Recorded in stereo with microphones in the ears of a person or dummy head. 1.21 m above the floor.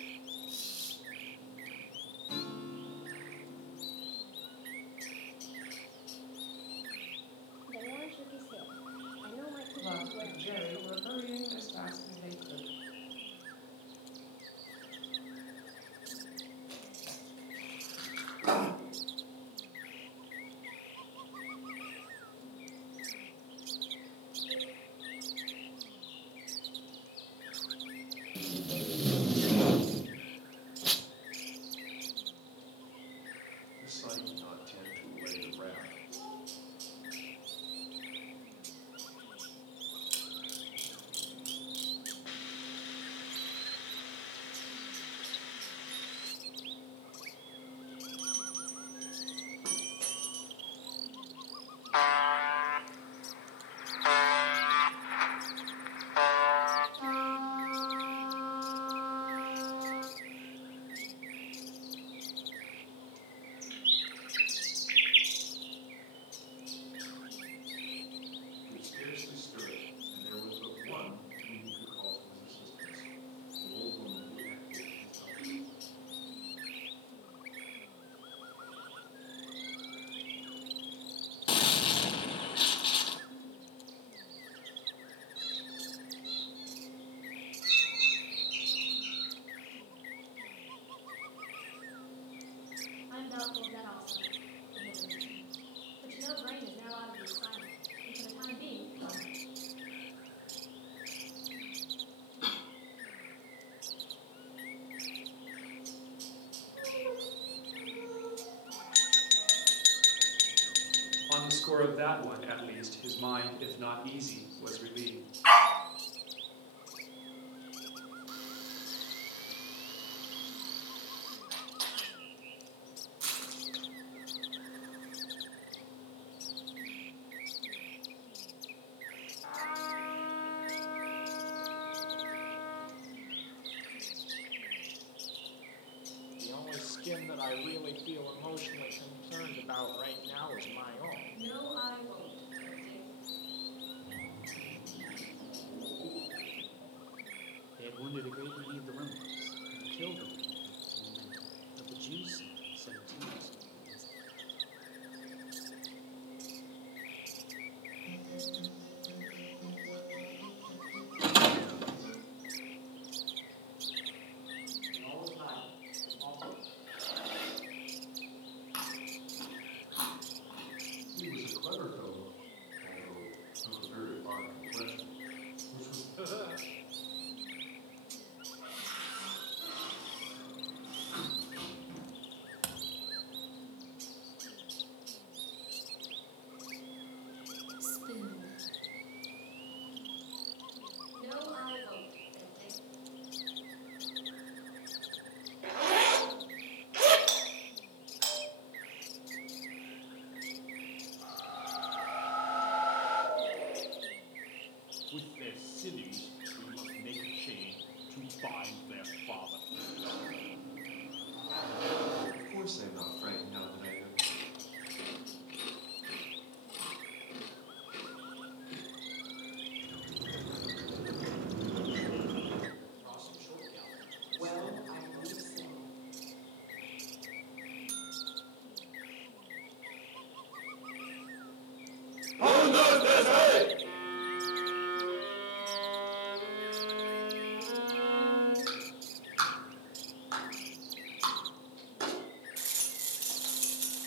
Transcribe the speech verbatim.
Clark and Jerry were hurrying as fast as they could. The site did not tend to lay around. Doubtful of that also. But you know Brain is now out of the asylum, and for the time being, on the score of that one, at least, his mind, if not easy, was relieved. Skin that I really feel emotionally concerned about right now is my own. No, I won't. They had wounded a great many of the Romans and killed a many of the Jews in seventeen. With their sinews, we must make a chain to bind their father. Of course I'm not frightened now that I know. Well, I believe so.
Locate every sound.
0.5 s a squeak: 40° right (ahead or behind), 5 m
2.3 s a guitar: 5° right (ahead or behind), 3 m
7.7 s a woman speaking: centre (ahead or behind), 0.6 m
9.8 s a woman speaking: 45° left (ahead or behind), 1.6 m
16.7 s tearing paper: 25° right (ahead or behind), 3 m
18.4 s writing: 50° right (ahead or behind), 1.9 m
24.5 s a cowbell: 70° right (ahead or behind), 6 m
28.4 s tape being pulled: centre (ahead or behind), 0.6 m
33.8 s a man speaking: 35° right (ahead or behind), 1.9 m
36.1 s a child speaking: 85° right, 6 m
40.1 s a camera shutter: 65° right (ahead or behind), 1.3 m
42.2 s a hiss: 60° left (ahead or behind), 0.7 m
48.2 s a bell: 80° right, 1.4 m
51.9 s a buzzer: 60° left (ahead or behind), 0.5 m
57.0 s a trumpet: 75° right (ahead or behind), 5.5 m
63.6 s a bird: 10° right (ahead or behind), 0.9 m
68.7 s a man speaking: 70° right (ahead or behind), 5 m
75.4 s a ringtone: 80° right, 4 m
81.5 s a gunshot: 30° left (ahead or behind), 0.6 m
83.3 s a ringtone: 15° left (ahead or behind), 1.7 m
85.3 s a squeak: 50° right (ahead or behind), 2.5 m
87.6 s a bird: 50° right (ahead or behind), 4.5 m
93.1 s a woman speaking: 10° right (ahead or behind), 1.5 m
99.0 s writing: 55° right (ahead or behind), 4.5 m
102.4 s a cough: 40° left (ahead or behind), 1.3 m
106.8 s laughter: 80° right, 2 m
108.9 s tapping: 75° left (ahead or behind), 0.9 m
111.3 s a man speaking: 55° right (ahead or behind), 1.5 m
115.4 s a dog barking: 10° left (ahead or behind), 4 m
118.3 s a buzzer: 30° right (ahead or behind), 2.5 m
121.5 s a camera shutter: 80° right, 6 m
123.2 s crushing: 75° right (ahead or behind), 4.5 m
129.4 s a trumpet: 45° left (ahead or behind), 1.6 m
133.0 s a bird: 15° left (ahead or behind), 1.0 m
136.4 s a man speaking: 45° left (ahead or behind), 0.7 m
141.3 s a woman speaking: 85° right, 6 m
144.0 s a splash: 65° right (ahead or behind), 2.5 m
147.8 s a man speaking: 15° right (ahead or behind), 0.6 m
153.0 s a rattle: 75° right (ahead or behind), 6 m
158.1 s a guitar: 65° right (ahead or behind), 5 m
161.2 s a rattle: 25° right (ahead or behind), 0.7 m
164.9 s a man speaking: 85° right, 6.5 m
166.4 s a drawer: 5° left (ahead or behind), 4.5 m
168.7 s chewing: 20° left (ahead or behind), 2.5 m
171.1 s a man speaking: 65° right (ahead or behind), 6 m
176.2 s laughter: 20° right (ahead or behind), 1.4 m
178.6 s a cupboard door: 30° right (ahead or behind), 3 m
182.6 s a thud: 50° right (ahead or behind), 0.7 m
187.8 s a woman speaking: 70° right (ahead or behind), 1.8 m
191.2 s a woman speaking: 75° right (ahead or behind), 6 m
195.6 s a zipper: 45° right (ahead or behind), 0.9 m
197.3 s a doorbell: 60° right (ahead or behind), 1.9 m
201.2 s a whoosh: 10° left (ahead or behind), 4 m
205.1 s a man speaking: 15° left (ahead or behind), 0.8 m
209.7 s a sliding door: 60° right (ahead or behind), 4.5 m
212.3 s a man speaking: 90° right, 3.5 m
214.2 s chewing: 40° left (ahead or behind), 1.5 m
219.8 s a sliding door: 55° right (ahead or behind), 0.7 m
222.8 s a man speaking: 75° right (ahead or behind), 4.5 m
224.3 s a woman speaking: 75° right (ahead or behind), 4.5 m
227.9 s a buzzer: 45° right (ahead or behind), 0.6 m
232.4 s a shout: 35° right (ahead or behind), 0.9 m
233.8 s a violin: 35° right (ahead or behind), 2.5 m
238.7 s a clap: 65° right (ahead or behind), 4 m
242.6 s a rattle: 20° right (ahead or behind), 1.6 m